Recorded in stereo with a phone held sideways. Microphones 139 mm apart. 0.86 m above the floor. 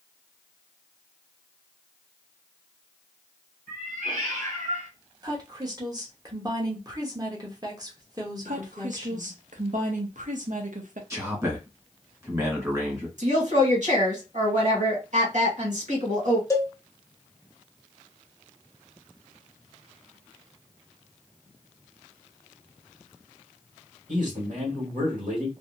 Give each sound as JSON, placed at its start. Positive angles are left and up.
{"t": 3.7, "sound": "a cat meowing", "side_deg": -65, "distance_m": 1.5}
{"t": 5.2, "sound": "a woman speaking", "side_deg": -30, "distance_m": 0.9}
{"t": 8.4, "sound": "a woman speaking", "side_deg": -65, "distance_m": 0.8}
{"t": 11.1, "sound": "a man speaking", "side_deg": -20, "distance_m": 1.6}
{"t": 13.2, "sound": "a woman speaking", "side_deg": -60, "distance_m": 1.6}
{"t": 16.5, "sound": "a cowbell", "side_deg": 20, "distance_m": 0.7}
{"t": 24.1, "sound": "a man speaking", "side_deg": -60, "distance_m": 1.4}